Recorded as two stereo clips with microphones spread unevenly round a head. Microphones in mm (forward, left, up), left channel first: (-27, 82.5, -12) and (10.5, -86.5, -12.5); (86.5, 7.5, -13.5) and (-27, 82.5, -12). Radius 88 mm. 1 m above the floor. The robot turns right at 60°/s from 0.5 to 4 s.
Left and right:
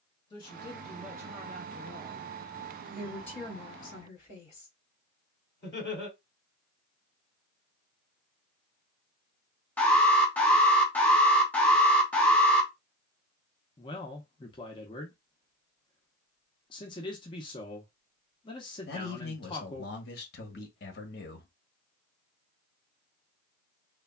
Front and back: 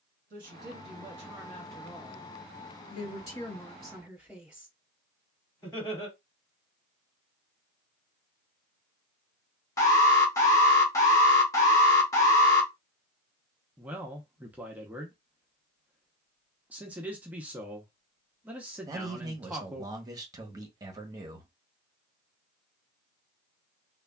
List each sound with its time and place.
0.3 s a woman speaking: 165° left, 2 m; by 2.3 s 85° right, 2 m
2.9 s a woman speaking: straight ahead, 2.5 m; by 4.7 s 65° left, 2.5 m
5.6 s laughter: 35° left, 2.5 m
9.8 s an alarm: 25° left, 1.0 m
13.8 s a man speaking: 80° left, 0.6 m
18.9 s a man speaking: 85° left, 0.9 m